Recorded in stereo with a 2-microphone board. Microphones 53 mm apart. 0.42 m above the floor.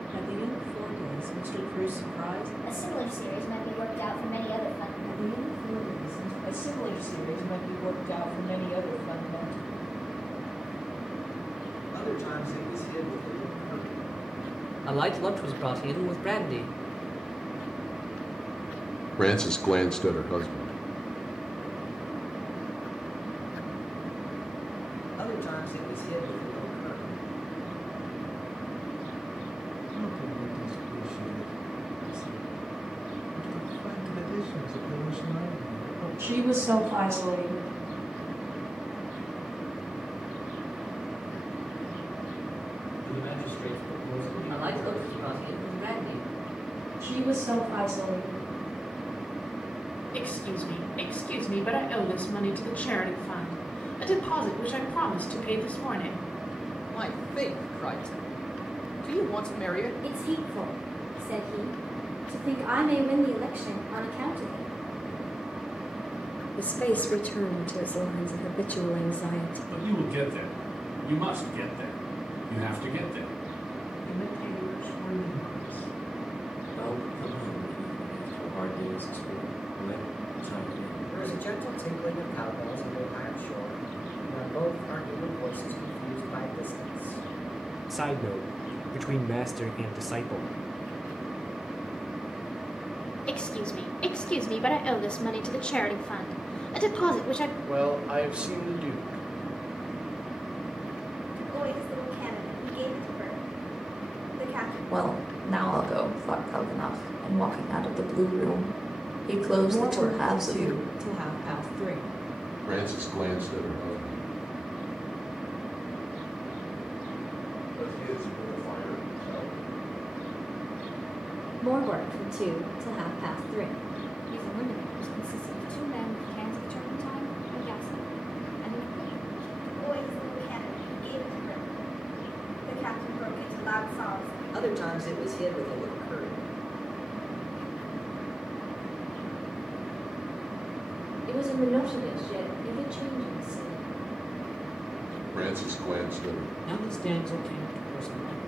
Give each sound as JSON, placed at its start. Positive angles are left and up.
{"t": 0.1, "sound": "a woman speaking", "side_deg": -45, "distance_m": 1.4}
{"t": 2.6, "sound": "a woman speaking", "side_deg": 55, "distance_m": 2.0}
{"t": 5.0, "sound": "a woman speaking", "side_deg": -70, "distance_m": 4.0}
{"t": 6.4, "sound": "a woman speaking", "side_deg": 45, "distance_m": 4.0}
{"t": 11.9, "sound": "a man speaking", "side_deg": 75, "distance_m": 4.5}
{"t": 14.9, "sound": "a man speaking", "side_deg": 5, "distance_m": 1.0}
{"t": 19.2, "sound": "a man speaking", "side_deg": 15, "distance_m": 0.7}
{"t": 25.2, "sound": "a man speaking", "side_deg": 45, "distance_m": 1.9}
{"t": 29.9, "sound": "a man speaking", "side_deg": -15, "distance_m": 1.8}
{"t": 36.2, "sound": "a woman speaking", "side_deg": -70, "distance_m": 2.5}
{"t": 43.0, "sound": "a man speaking", "side_deg": 30, "distance_m": 4.5}
{"t": 44.5, "sound": "a man speaking", "side_deg": -65, "distance_m": 4.0}
{"t": 47.0, "sound": "a woman speaking", "side_deg": -75, "distance_m": 4.5}
{"t": 50.1, "sound": "a woman speaking", "side_deg": 30, "distance_m": 1.7}
{"t": 56.9, "sound": "a man speaking", "side_deg": 20, "distance_m": 0.8}
{"t": 60.0, "sound": "a woman speaking", "side_deg": -40, "distance_m": 1.1}
{"t": 66.6, "sound": "a woman speaking", "side_deg": 30, "distance_m": 1.0}
{"t": 69.7, "sound": "a man speaking", "side_deg": -55, "distance_m": 3.0}
{"t": 74.0, "sound": "a woman speaking", "side_deg": 35, "distance_m": 5.0}
{"t": 76.8, "sound": "a man speaking", "side_deg": 40, "distance_m": 2.5}
{"t": 81.1, "sound": "a man speaking", "side_deg": 45, "distance_m": 1.9}
{"t": 87.9, "sound": "a man speaking", "side_deg": 0, "distance_m": 0.8}
{"t": 93.3, "sound": "a woman speaking", "side_deg": 20, "distance_m": 0.8}
{"t": 97.7, "sound": "a man speaking", "side_deg": -20, "distance_m": 1.2}
{"t": 101.3, "sound": "a woman speaking", "side_deg": -40, "distance_m": 1.2}
{"t": 104.9, "sound": "a woman speaking", "side_deg": -10, "distance_m": 1.4}
{"t": 109.7, "sound": "a woman speaking", "side_deg": -15, "distance_m": 1.4}
{"t": 112.7, "sound": "a man speaking", "side_deg": -40, "distance_m": 3.5}
{"t": 117.8, "sound": "a man speaking", "side_deg": 45, "distance_m": 1.9}
{"t": 121.6, "sound": "a woman speaking", "side_deg": -15, "distance_m": 1.0}
{"t": 124.3, "sound": "a woman speaking", "side_deg": 25, "distance_m": 1.2}
{"t": 129.6, "sound": "a woman speaking", "side_deg": 30, "distance_m": 2.5}
{"t": 134.5, "sound": "a man speaking", "side_deg": -10, "distance_m": 1.6}
{"t": 141.3, "sound": "a woman speaking", "side_deg": -20, "distance_m": 1.7}
{"t": 145.3, "sound": "a man speaking", "side_deg": -50, "distance_m": 1.6}
{"t": 146.6, "sound": "a man speaking", "side_deg": 15, "distance_m": 1.3}